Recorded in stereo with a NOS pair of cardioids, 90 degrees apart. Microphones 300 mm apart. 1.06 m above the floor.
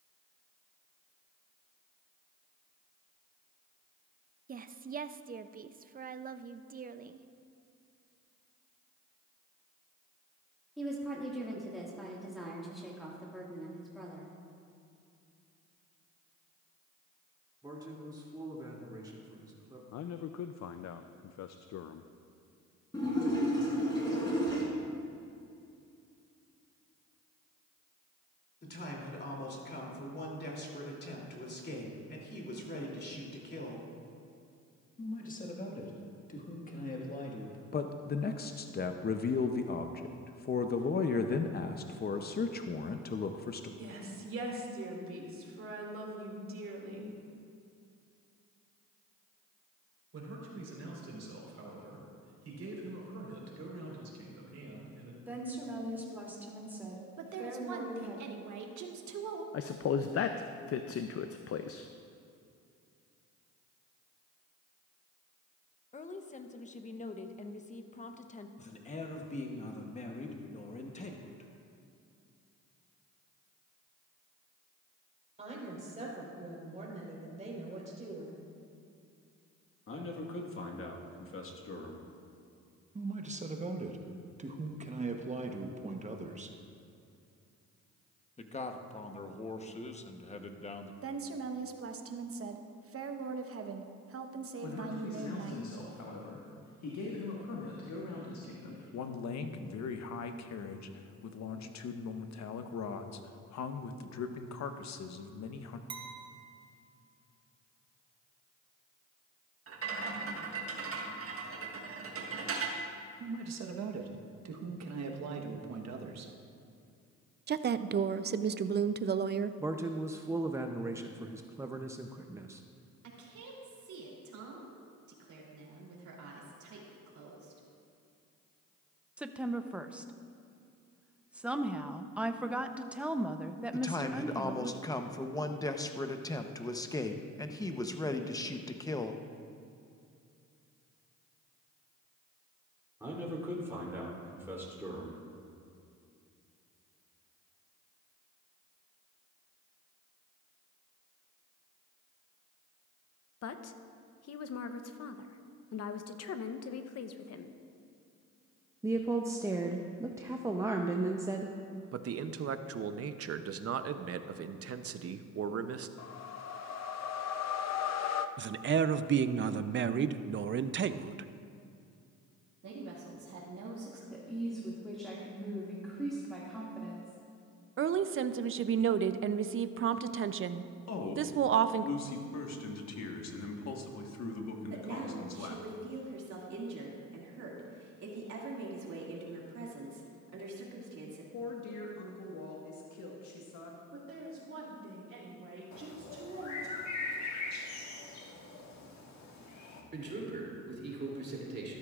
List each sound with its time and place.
4.5 s a woman speaking: 30° right, 0.5 m
10.8 s a woman speaking: straight ahead, 1.9 m
17.6 s a man speaking: 10° right, 2.5 m
19.9 s a man speaking: 65° left, 0.5 m
22.9 s a splash: 15° left, 3 m
28.6 s a man speaking: 35° left, 3 m
35.0 s a man speaking: 25° left, 1.6 m
37.7 s a man speaking: 30° left, 0.6 m
43.8 s a woman speaking: 45° right, 2.5 m
50.1 s a man speaking: 50° right, 4 m
55.3 s a woman speaking: 5° right, 2.5 m
57.2 s a woman speaking: 65° right, 1.1 m
59.5 s a man speaking: 50° left, 0.5 m
65.9 s a woman speaking: 25° left, 0.8 m
68.6 s a man speaking: 25° left, 0.9 m
75.4 s a woman speaking: 25° right, 4 m
79.9 s a man speaking: 45° left, 1.6 m
83.0 s a man speaking: 25° right, 1.0 m
88.4 s a man speaking: 20° left, 1.0 m
91.0 s a woman speaking: 50° right, 1.1 m
94.6 s a man speaking: 65° left, 1.6 m
98.9 s a man speaking: 65° left, 0.9 m
105.9 s a clink: 60° right, 1.2 m
109.7 s a rattle: 45° right, 1.7 m
113.2 s a man speaking: 60° right, 1.2 m
117.5 s a woman speaking: 35° right, 0.5 m
119.6 s a man speaking: 10° right, 0.6 m
123.0 s a woman speaking: 70° right, 3 m
129.2 s a woman speaking: 5° right, 0.7 m
133.7 s a man speaking: 10° left, 0.8 m
143.0 s a man speaking: 5° right, 3 m
153.4 s a woman speaking: 55° left, 0.8 m
158.8 s a woman speaking: 10° right, 0.6 m
161.9 s a man speaking: 50° right, 0.7 m
166.0 s a whoosh: 60° left, 0.6 m
168.4 s a man speaking: 40° right, 0.5 m
172.6 s a woman speaking: 70° right, 1.9 m
174.1 s a woman speaking: straight ahead, 2 m
177.8 s a woman speaking: 45° right, 0.5 m
180.9 s a man speaking: 60° left, 1.5 m
184.7 s a woman speaking: 65° right, 2.5 m
191.3 s a woman speaking: 70° left, 1.5 m
193.9 s a woman speaking: 40° right, 4 m
195.7 s a bird: 60° left, 1.8 m
199.9 s a man speaking: 35° right, 3 m